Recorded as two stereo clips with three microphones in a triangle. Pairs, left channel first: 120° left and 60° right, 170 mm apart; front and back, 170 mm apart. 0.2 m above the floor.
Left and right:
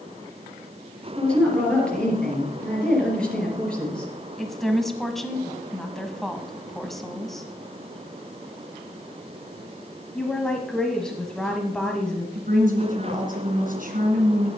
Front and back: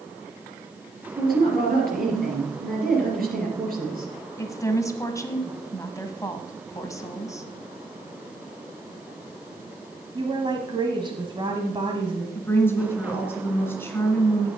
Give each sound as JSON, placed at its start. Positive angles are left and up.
{"t": 1.2, "sound": "a woman speaking", "azimuth_deg": -155, "distance_m": 4.5}
{"t": 4.4, "sound": "a woman speaking", "azimuth_deg": 30, "distance_m": 1.2}
{"t": 10.2, "sound": "a woman speaking", "azimuth_deg": -160, "distance_m": 1.2}
{"t": 12.3, "sound": "a woman speaking", "azimuth_deg": -75, "distance_m": 2.5}